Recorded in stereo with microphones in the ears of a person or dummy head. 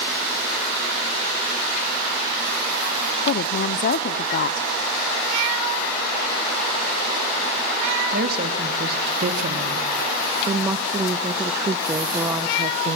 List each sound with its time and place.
3.3 s a woman speaking: 55° left (ahead or behind), 0.8 m
8.1 s a woman speaking: 55° right (ahead or behind), 3 m
10.5 s a woman speaking: 15° right (ahead or behind), 0.6 m